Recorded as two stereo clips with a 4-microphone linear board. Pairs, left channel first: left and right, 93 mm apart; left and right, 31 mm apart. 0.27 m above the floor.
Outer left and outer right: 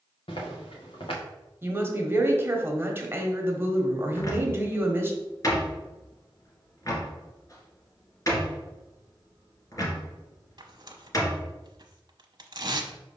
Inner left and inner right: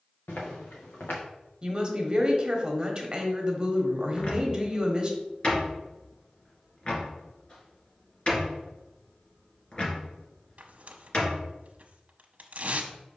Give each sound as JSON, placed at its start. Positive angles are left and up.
{"t": 0.3, "sound": "footsteps", "side_deg": 80, "distance_m": 2.0}
{"t": 1.6, "sound": "a woman speaking", "side_deg": -25, "distance_m": 1.2}
{"t": 4.2, "sound": "a cupboard door", "side_deg": 40, "distance_m": 1.8}
{"t": 10.6, "sound": "tearing paper", "side_deg": -50, "distance_m": 0.8}